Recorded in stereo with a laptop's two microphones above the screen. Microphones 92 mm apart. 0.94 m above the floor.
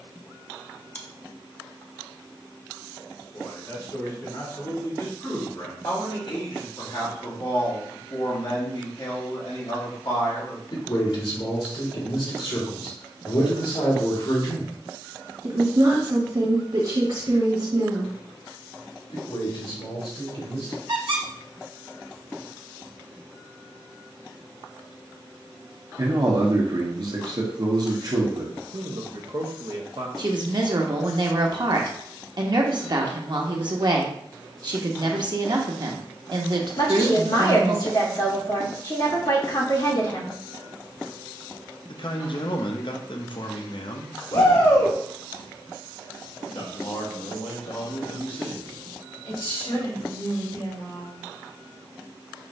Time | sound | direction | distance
0.9 | chewing | 15° left (ahead or behind) | 0.6 m
3.3 | a man speaking | 45° left (ahead or behind) | 1.7 m
5.8 | a man speaking | 65° left (ahead or behind) | 1.3 m
10.7 | a man speaking | 80° left | 1.7 m
15.4 | a woman speaking | 45° right (ahead or behind) | 1.5 m
19.1 | a man speaking | 75° left (ahead or behind) | 2.5 m
20.9 | a squeak | 60° right (ahead or behind) | 0.8 m
26.0 | a man speaking | 45° right (ahead or behind) | 1.0 m
28.6 | a man speaking | 55° right (ahead or behind) | 0.8 m
30.2 | a woman speaking | 55° right (ahead or behind) | 0.9 m
36.8 | a woman speaking | 60° left (ahead or behind) | 2.0 m
41.9 | a man speaking | 60° left (ahead or behind) | 0.6 m
44.3 | a shout | 65° left (ahead or behind) | 1.0 m
46.5 | a man speaking | 60° left (ahead or behind) | 1.2 m
49.2 | a woman speaking | 80° left | 2 m